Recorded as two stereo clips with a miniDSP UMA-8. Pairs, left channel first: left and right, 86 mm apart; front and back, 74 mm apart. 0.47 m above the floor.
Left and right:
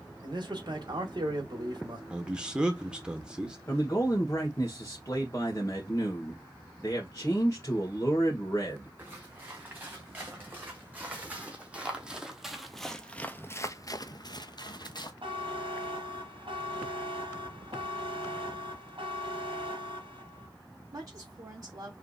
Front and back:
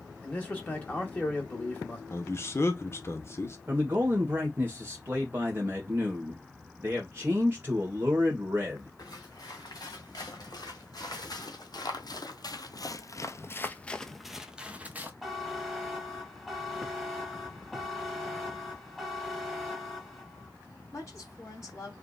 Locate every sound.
0.2 s a man speaking: 65° right, 1.9 m
2.1 s a man speaking: 20° right, 1.1 m
3.7 s a man speaking: 135° left, 1.3 m
9.0 s footsteps: 25° right, 2.5 m; by 15.1 s 120° left, 1.0 m
15.2 s a buzzer: 85° right, 1.6 m
20.9 s a woman speaking: 45° right, 3 m